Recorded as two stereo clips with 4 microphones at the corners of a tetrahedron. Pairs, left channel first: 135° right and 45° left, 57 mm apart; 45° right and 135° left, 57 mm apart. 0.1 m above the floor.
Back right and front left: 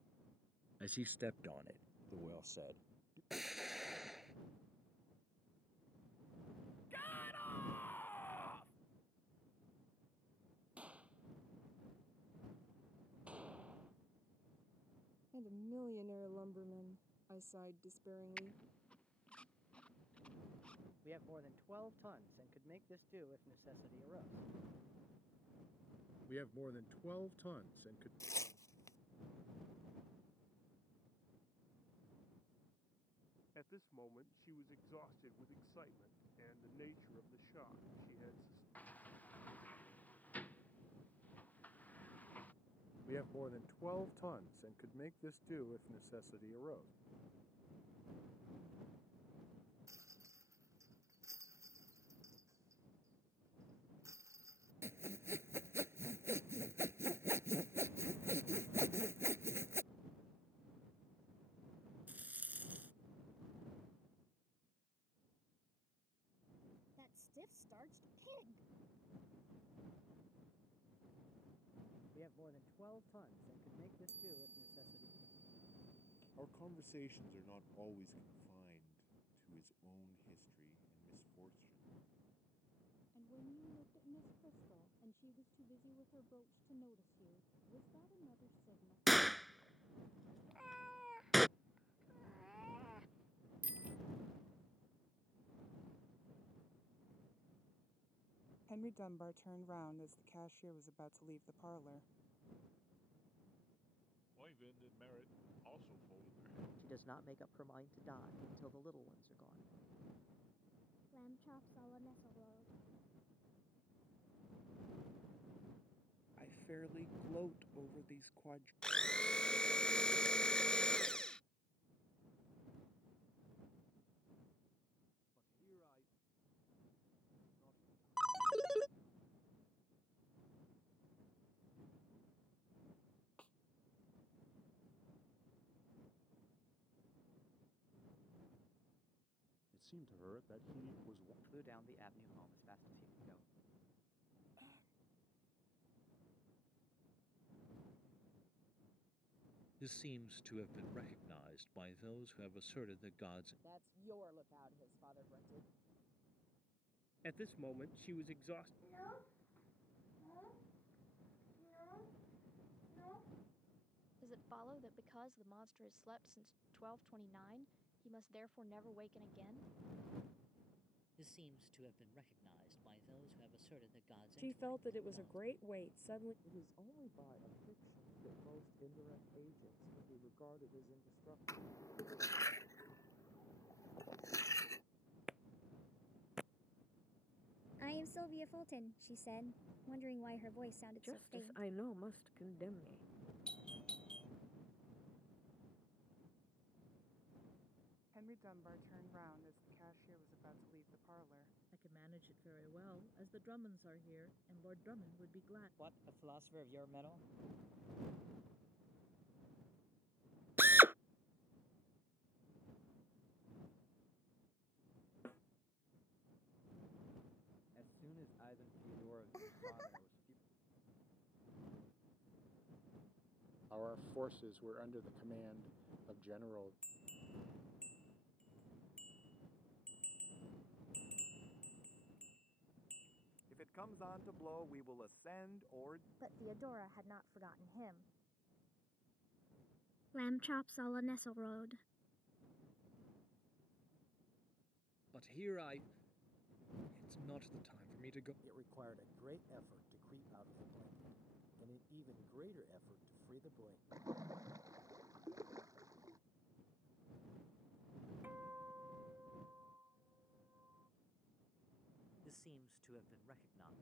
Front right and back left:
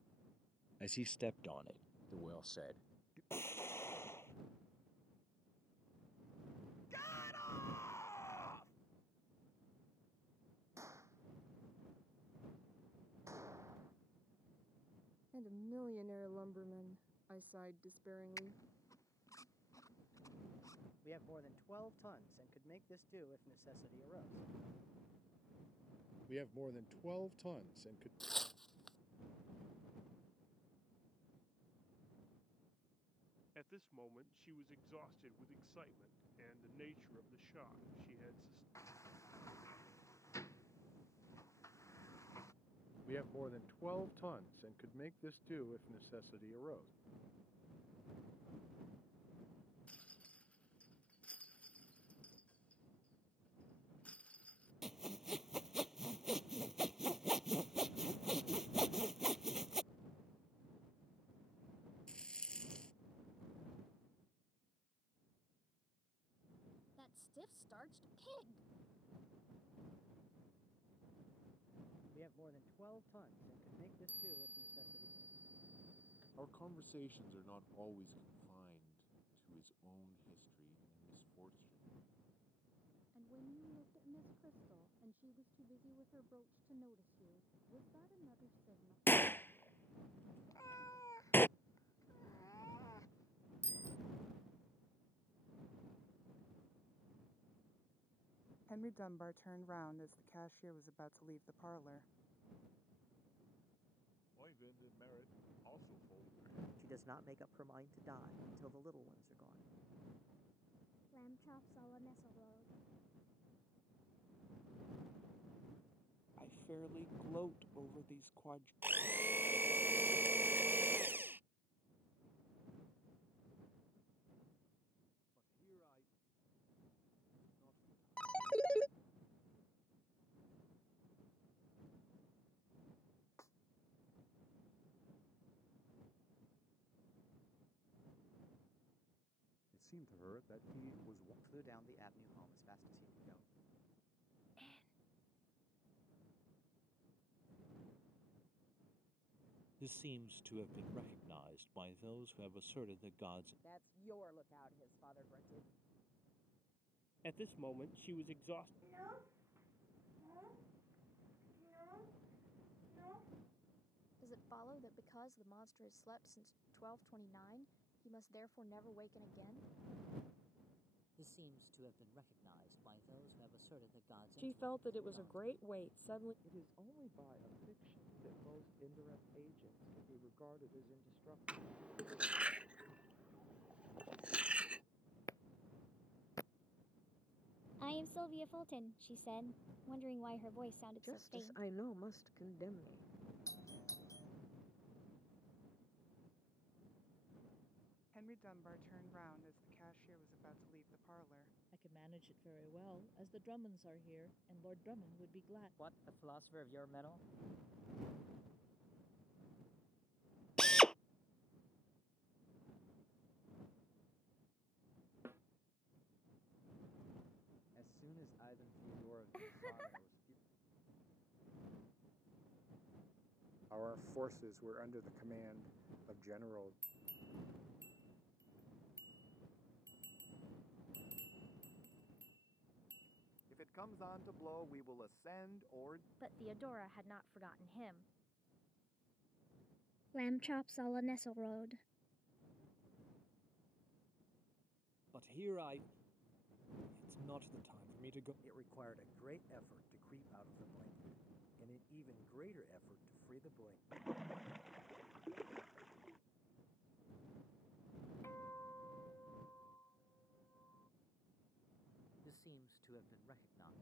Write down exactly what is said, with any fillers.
As he stepped on it, the whale said, "Get off!" And a millionaire lumberman, I sighed despairingly. We have more than twelve tons and could make this do if necessity arose. We have more than twelve tons and could... At this moment, she was exhausted with excitement and the nature of the shock she had sustained. We have more than twelve tons and could make this do if necessity arose. That stiff-starched pig! We have more than twelve tons and could make this do if necessity. Our conversations are not always confined to his own history and misfortune. And when you looked at Miss Crystal and she was too busy with her brooch to notice you, was that another signal? Henry Dunbar turned round as the cashier was about to leave the parlor. Oyvind and Merritt also folded their hands. She does not make up her mind to die until the little ones are gone. Lamb chops a la Nesselrode. I fairly gloat over these quadr... But here I... not... It seemed to her that he was... flew down the avenue home as fast as he could go. This seems to have been recognized by those who have asserted that God's... That's your lookout, his father grunted. At this moment, she was exhausted. No. No. No. No. Does it follow that because the monster has slept since twelve twenty-nine, he must therefore never waken again? This seems to have been recognized by those who have asserted that God's... She felt that it was a great weight suddenly... It is only by a fiction that most indirect agents can be regarded as indestructible. I am Sylvia Fulton, she said, wondering why her voice sounded so faint. Justice I know must condemn me. Henry Dunbar turned round as the cashier was about to leave the parlor. I can manage it very well, as the Drummonds are here, and Lord Drummond would be glad. What, a philosopher of your metal? As soon as Ivan Fyodorov was father, was people... Our forces were under the command of General... If it comes on to blow, we will ascend or... But Theodora had not forgotten him. Lamb chops a la Nesselrode. But here I... It's not the time for me to go... It required a great effort to creep out of the blink, and an even greater effort to free the blink. This seems to have been recognized.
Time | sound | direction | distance
0.8 | a man speaking | straight ahead | ?
3.3 | an explosion | 35° right | ?
6.9 | a shout | 80° right | ?
10.8 | a gunshot | 115° left | ?
15.3 | a woman speaking | 75° left | ?
18.4 | a squeak | 65° right | ?
21.0 | a man speaking | 5° right | ?
26.3 | a man speaking | 130° right | ?
28.2 | tearing paper | 130° right | ?
33.5 | a man speaking | 145° right | ?
38.8 | a sliding door | 70° right | ?
43.1 | a man speaking | 100° right | ?
49.9 | a rattle | 20° left | ?
54.8 | sawing | 55° left | ?
62.1 | a rattle | 15° left | ?
67.0 | a woman speaking | 45° left | ?
72.1 | a man speaking | 95° right | ?
74.1 | a chime | 170° right | ?
76.4 | a man speaking | 95° right | ?
83.1 | a woman speaking | 170° right | ?
89.1 | a gunshot | 45° right | ?
90.5 | a cat meowing | 35° right | ?
93.6 | a bicycle bell | 105° left | ?
98.7 | a woman speaking | 95° right | ?
104.4 | a man speaking | 50° right | ?
106.8 | a man speaking | 165° left | ?
111.1 | a woman speaking | 75° right | ?
116.4 | a woman speaking | 85° right | ?
118.8 | a blender | 160° left | ?
125.3 | a man speaking | 90° right | ?
128.2 | a ringtone | 20° right | ?
133.4 | a snare drum | 65° right | ?
139.7 | a man speaking | 40° right | ?
141.4 | a man speaking | 80° right | ?
144.6 | whispering | 35° left | ?
149.8 | a man speaking | 165° left | ?
153.6 | a woman speaking | 10° left | ?
157.2 | a man speaking | 80° right | ?
158.8 | a child speaking | 170° left | ?
164.2 | a woman speaking | 30° right | ?
171.2 | a man speaking | 125° left | ?
174.4 | a woman speaking | 95° right | ?
176.4 | a woman speaking | 155° right | ?
181.5 | cutlery clinking | 155° right | ?
185.3 | a clap | 35° right | ?
187.8 | a woman speaking | 105° right | ?
191.0 | a woman speaking | 70° right | ?
193.5 | a doorbell | 60° right | ?
198.1 | a woman speaking | 25° left | ?
201.7 | a woman speaking | 60° left | ?
205.8 | a man speaking | 5° left | ?
210.6 | a drill | 25° left | ?
215.2 | a snare drum | 175° left | ?
217.8 | a man speaking | 80° right | ?
219.3 | a giggle | 115° right | ?
223.7 | a man speaking | 110° left | ?
226.8 | a bell | 155° left | ?
233.5 | a man speaking | 75° right | ?
236.2 | a woman speaking | 50° left | ?
240.1 | a woman speaking | 100° right | ?
245.1 | a man speaking | 160° left | ?
248.4 | a man speaking | 5° left | ?
253.9 | a splash | 45° left | ?
258.2 | a guitar | 5° right | ?
262.2 | a man speaking | 50° right | ?